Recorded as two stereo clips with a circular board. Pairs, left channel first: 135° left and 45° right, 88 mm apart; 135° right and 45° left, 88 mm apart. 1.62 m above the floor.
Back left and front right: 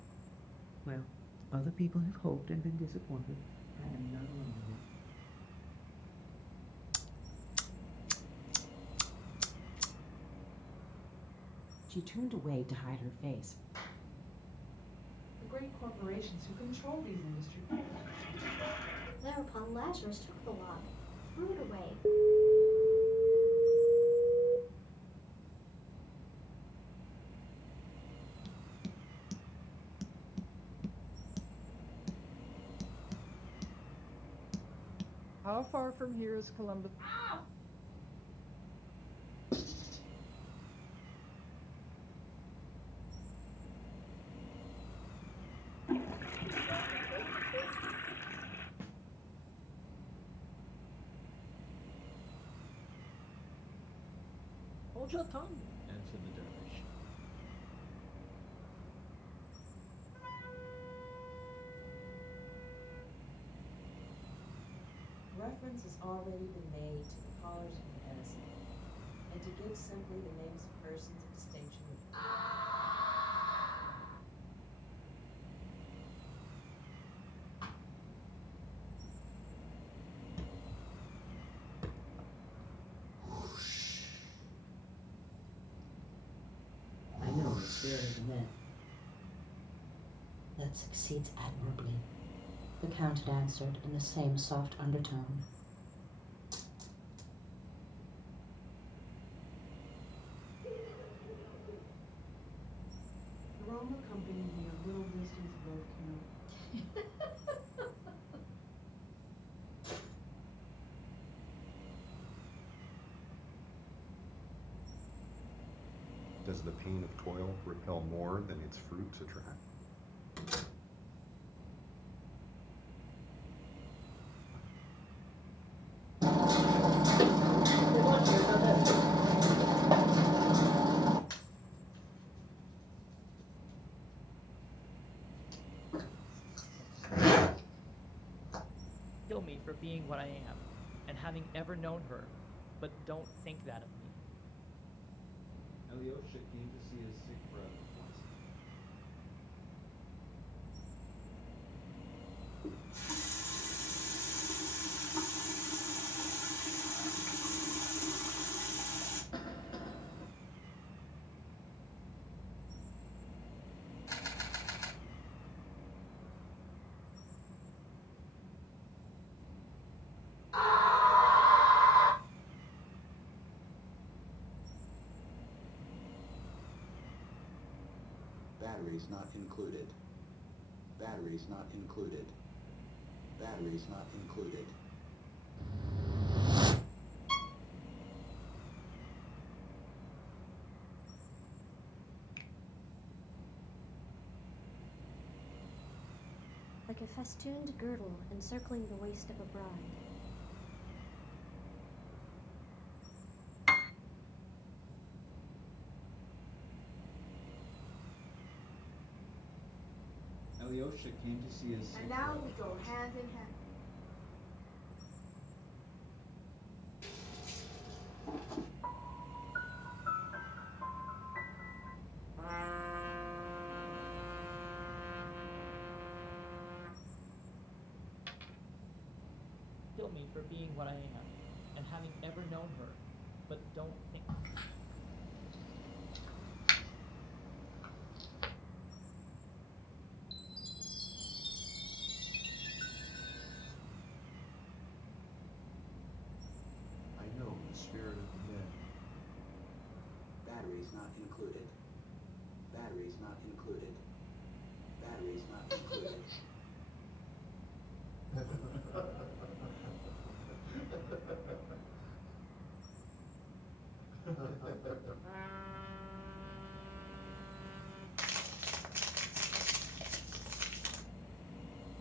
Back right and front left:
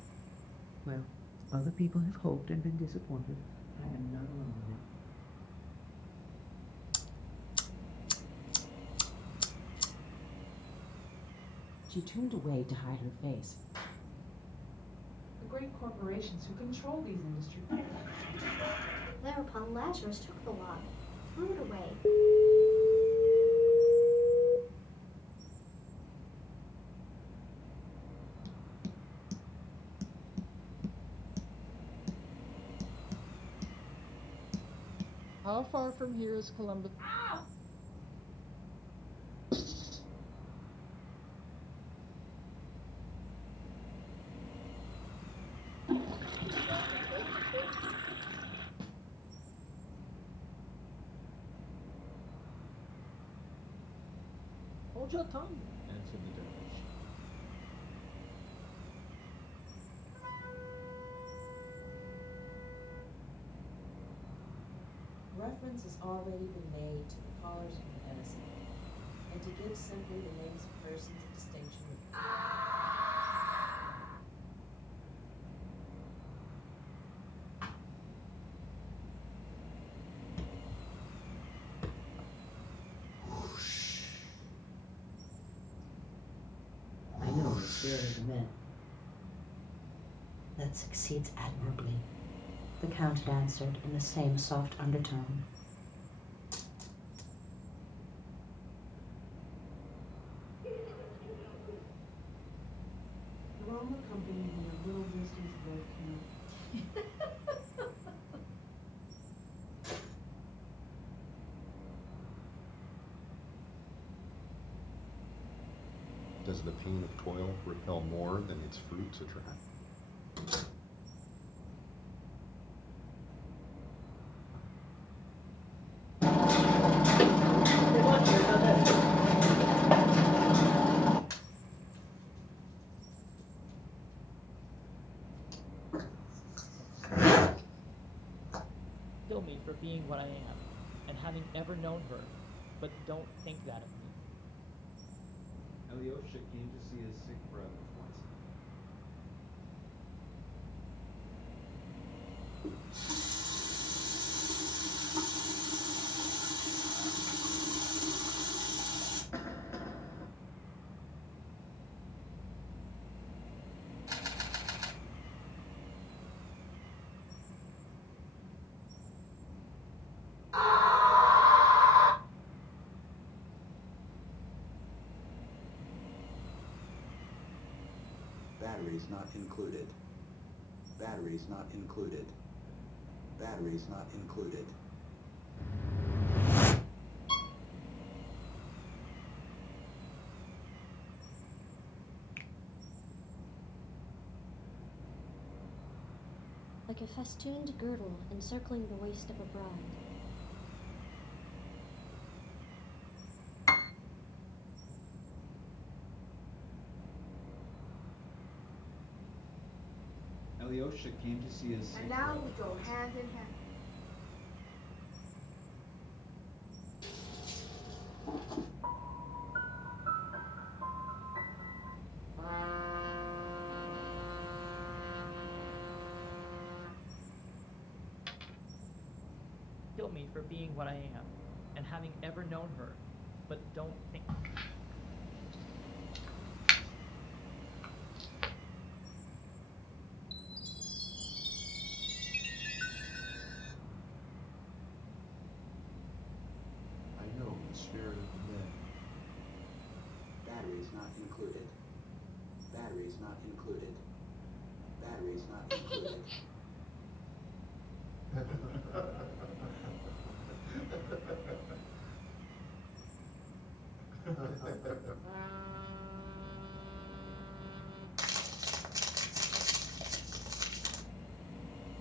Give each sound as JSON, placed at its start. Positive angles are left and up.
{"t": 0.8, "sound": "a man speaking", "azimuth_deg": 65, "distance_m": 1.0}
{"t": 6.9, "sound": "ticking", "azimuth_deg": -150, "distance_m": 0.6}
{"t": 11.9, "sound": "a woman speaking", "azimuth_deg": -140, "distance_m": 0.8}
{"t": 13.7, "sound": "a clap", "azimuth_deg": -175, "distance_m": 6.0}
{"t": 15.4, "sound": "a woman speaking", "azimuth_deg": -175, "distance_m": 5.5}
{"t": 17.7, "sound": "a toilet flushing", "azimuth_deg": 180, "distance_m": 4.0}
{"t": 19.2, "sound": "a woman speaking", "azimuth_deg": 150, "distance_m": 6.5}
{"t": 22.1, "sound": "an alarm", "azimuth_deg": -95, "distance_m": 0.6}
{"t": 28.4, "sound": "tapping", "azimuth_deg": 40, "distance_m": 1.0}
{"t": 35.4, "sound": "a woman speaking", "azimuth_deg": 15, "distance_m": 0.5}
{"t": 37.0, "sound": "a shout", "azimuth_deg": 165, "distance_m": 3.5}
{"t": 39.5, "sound": "writing", "azimuth_deg": 80, "distance_m": 2.5}
{"t": 45.9, "sound": "a toilet flushing", "azimuth_deg": 75, "distance_m": 0.5}
{"t": 48.8, "sound": "a snare drum", "azimuth_deg": 20, "distance_m": 1.3}
{"t": 55.0, "sound": "a man speaking", "azimuth_deg": 35, "distance_m": 0.8}
{"t": 60.1, "sound": "a flute", "azimuth_deg": 70, "distance_m": 1.5}
{"t": 65.3, "sound": "a woman speaking", "azimuth_deg": -175, "distance_m": 4.5}
{"t": 72.1, "sound": "a scream", "azimuth_deg": 110, "distance_m": 1.6}
{"t": 77.6, "sound": "a thud", "azimuth_deg": 120, "distance_m": 3.5}
{"t": 80.4, "sound": "a thud", "azimuth_deg": -85, "distance_m": 2.5}
{"t": 83.2, "sound": "a whoosh", "azimuth_deg": -85, "distance_m": 1.4}
{"t": 87.2, "sound": "a man speaking", "azimuth_deg": 150, "distance_m": 4.0}
{"t": 90.6, "sound": "a woman speaking", "azimuth_deg": -70, "distance_m": 1.9}
{"t": 96.5, "sound": "a dropped coin", "azimuth_deg": -70, "distance_m": 2.0}
{"t": 100.6, "sound": "laughter", "azimuth_deg": 140, "distance_m": 6.5}
{"t": 103.6, "sound": "a woman speaking", "azimuth_deg": -170, "distance_m": 3.5}
{"t": 106.5, "sound": "a giggle", "azimuth_deg": 165, "distance_m": 5.5}
{"t": 109.8, "sound": "a gunshot", "azimuth_deg": 135, "distance_m": 5.0}
{"t": 116.5, "sound": "a man speaking", "azimuth_deg": -105, "distance_m": 1.2}
{"t": 120.4, "sound": "a door slam", "azimuth_deg": 55, "distance_m": 2.5}
{"t": 124.5, "sound": "a crack", "azimuth_deg": 170, "distance_m": 6.5}
{"t": 126.2, "sound": "hammering", "azimuth_deg": -65, "distance_m": 1.5}
{"t": 131.3, "sound": "a pop", "azimuth_deg": 175, "distance_m": 4.5}
{"t": 135.9, "sound": "a zipper", "azimuth_deg": 165, "distance_m": 3.5}
{"t": 139.3, "sound": "a man speaking", "azimuth_deg": 45, "distance_m": 0.6}
{"t": 145.9, "sound": "a man speaking", "azimuth_deg": 165, "distance_m": 2.0}
{"t": 152.6, "sound": "a running tap", "azimuth_deg": 75, "distance_m": 2.5}
{"t": 159.3, "sound": "a cough", "azimuth_deg": 165, "distance_m": 1.4}
{"t": 164.1, "sound": "a camera shutter", "azimuth_deg": 90, "distance_m": 3.0}
{"t": 170.5, "sound": "a scream", "azimuth_deg": 95, "distance_m": 3.0}
{"t": 178.6, "sound": "breathing", "azimuth_deg": -5, "distance_m": 1.0}
{"t": 185.6, "sound": "a whoosh", "azimuth_deg": -70, "distance_m": 0.6}
{"t": 187.3, "sound": "a violin", "azimuth_deg": -145, "distance_m": 0.7}
{"t": 192.4, "sound": "a finger snap", "azimuth_deg": 165, "distance_m": 0.8}
{"t": 196.9, "sound": "a woman speaking", "azimuth_deg": -165, "distance_m": 1.0}
{"t": 203.7, "sound": "a piano", "azimuth_deg": -135, "distance_m": 0.6}
{"t": 210.6, "sound": "a man speaking", "azimuth_deg": -80, "distance_m": 1.6}
{"t": 211.9, "sound": "a woman speaking", "azimuth_deg": -175, "distance_m": 5.5}
{"t": 217.0, "sound": "scissors", "azimuth_deg": -160, "distance_m": 3.0}
{"t": 218.8, "sound": "a piano", "azimuth_deg": 65, "distance_m": 2.0}
{"t": 222.4, "sound": "a trumpet", "azimuth_deg": 20, "distance_m": 1.2}
{"t": 228.3, "sound": "a dropped coin", "azimuth_deg": -10, "distance_m": 1.4}
{"t": 230.0, "sound": "a man speaking", "azimuth_deg": -35, "distance_m": 1.1}
{"t": 234.3, "sound": "a crack", "azimuth_deg": 125, "distance_m": 1.5}
{"t": 240.3, "sound": "a chime", "azimuth_deg": 150, "distance_m": 0.7}
{"t": 247.2, "sound": "a man speaking", "azimuth_deg": 85, "distance_m": 2.0}
{"t": 250.4, "sound": "breathing", "azimuth_deg": 95, "distance_m": 2.5}
{"t": 255.7, "sound": "a giggle", "azimuth_deg": 150, "distance_m": 0.9}
{"t": 258.3, "sound": "laughter", "azimuth_deg": 135, "distance_m": 5.5}
{"t": 265.2, "sound": "a trumpet", "azimuth_deg": 25, "distance_m": 1.4}
{"t": 268.2, "sound": "crumpling", "azimuth_deg": 15, "distance_m": 1.7}